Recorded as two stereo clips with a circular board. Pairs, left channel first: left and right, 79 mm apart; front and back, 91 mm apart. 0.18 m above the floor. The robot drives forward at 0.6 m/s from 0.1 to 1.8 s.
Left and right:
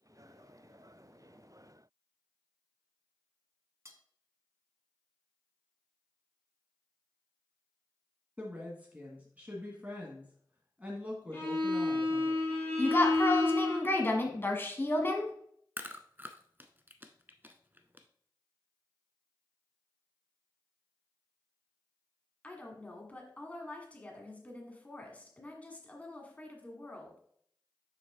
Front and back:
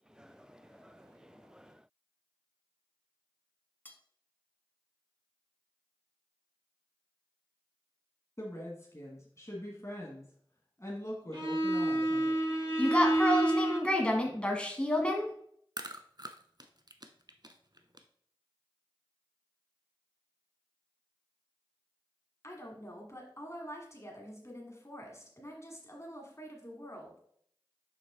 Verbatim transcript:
The Redskins should be friends and look with open eyes. You got Pearl's name engraved on it, Darshieldman? I don't know, but all our life together has been in the forest, and I'm just a little afraid of the world.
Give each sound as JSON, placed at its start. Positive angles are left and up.
{"t": 3.9, "sound": "cutlery clinking", "azimuth_deg": -60, "distance_m": 0.8}
{"t": 8.4, "sound": "a woman speaking", "azimuth_deg": -30, "distance_m": 1.4}
{"t": 11.3, "sound": "a violin", "azimuth_deg": 150, "distance_m": 3.0}
{"t": 12.8, "sound": "a woman speaking", "azimuth_deg": 65, "distance_m": 1.4}
{"t": 15.8, "sound": "chewing", "azimuth_deg": -150, "distance_m": 0.7}
{"t": 22.4, "sound": "a woman speaking", "azimuth_deg": 30, "distance_m": 1.6}